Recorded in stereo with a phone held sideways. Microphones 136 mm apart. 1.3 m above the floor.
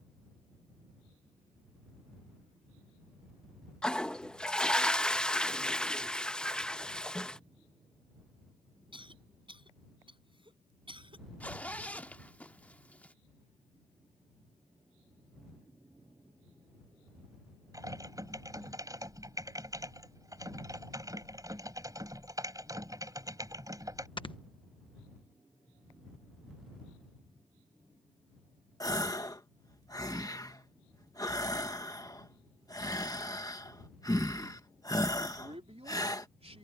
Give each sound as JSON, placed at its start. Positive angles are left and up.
{"t": 3.8, "sound": "a toilet flushing", "side_deg": 5}
{"t": 8.9, "sound": "a cough", "side_deg": -40}
{"t": 11.4, "sound": "a zipper", "side_deg": 10}
{"t": 17.7, "sound": "typing on a keyboard", "side_deg": -25}
{"t": 24.2, "sound": "snoring", "side_deg": 40}
{"t": 28.8, "sound": "a gasp", "side_deg": 25}
{"t": 35.3, "sound": "a man speaking", "side_deg": -50}